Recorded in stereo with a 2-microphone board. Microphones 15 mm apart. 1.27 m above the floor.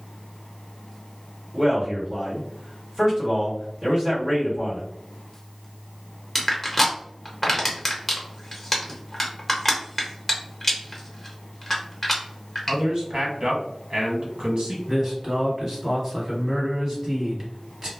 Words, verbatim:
Well, he replied, first of all, there was that raid upon it. Others packed up and couldn't see. This daubed his thoughts like a murderous deed.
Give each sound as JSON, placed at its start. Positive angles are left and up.
{"t": 1.5, "sound": "a man speaking", "side_deg": -50, "distance_m": 1.4}
{"t": 6.3, "sound": "crushing", "side_deg": 5, "distance_m": 0.9}
{"t": 12.7, "sound": "a man speaking", "side_deg": -65, "distance_m": 1.2}
{"t": 14.9, "sound": "a man speaking", "side_deg": -35, "distance_m": 1.4}